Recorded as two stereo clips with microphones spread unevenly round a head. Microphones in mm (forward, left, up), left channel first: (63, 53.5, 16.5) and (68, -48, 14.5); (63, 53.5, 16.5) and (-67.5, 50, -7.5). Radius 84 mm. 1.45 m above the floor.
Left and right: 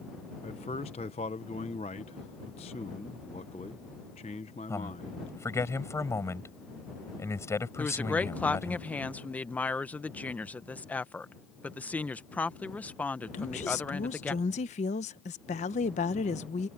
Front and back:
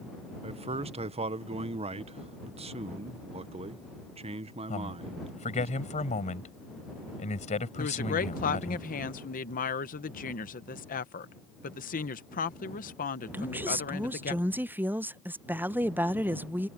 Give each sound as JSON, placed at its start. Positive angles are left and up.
{"t": 0.4, "sound": "a man speaking", "azimuth_deg": 140}
{"t": 4.7, "sound": "a man speaking", "azimuth_deg": 30}
{"t": 7.8, "sound": "a woman speaking", "azimuth_deg": 15}
{"t": 13.3, "sound": "a woman speaking", "azimuth_deg": 105}